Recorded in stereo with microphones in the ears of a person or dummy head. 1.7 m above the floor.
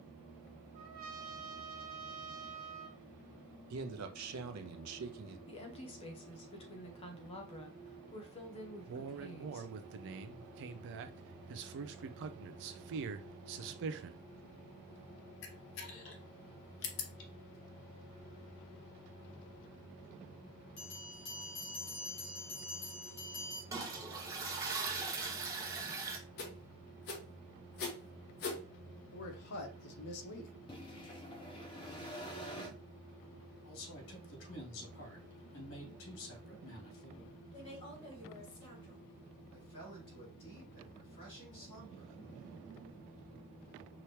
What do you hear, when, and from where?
0.7 s a trumpet: 40° right (ahead or behind), 0.9 m
3.7 s a man speaking: 85° right, 0.9 m
5.5 s a woman speaking: 35° left (ahead or behind), 0.8 m
8.9 s a man speaking: 55° right (ahead or behind), 0.6 m
15.4 s a camera shutter: 70° left (ahead or behind), 1.1 m
20.8 s a bell: 30° left (ahead or behind), 2 m
23.7 s a toilet flushing: 20° right (ahead or behind), 0.9 m
26.4 s a whoosh: 55° left (ahead or behind), 1.0 m
29.1 s a man speaking: 60° left (ahead or behind), 0.9 m
30.7 s a microwave: 25° left (ahead or behind), 0.9 m
33.6 s a man speaking: 80° left, 2 m
37.5 s a woman speaking: 35° left (ahead or behind), 3 m
39.5 s a man speaking: 35° left (ahead or behind), 3.5 m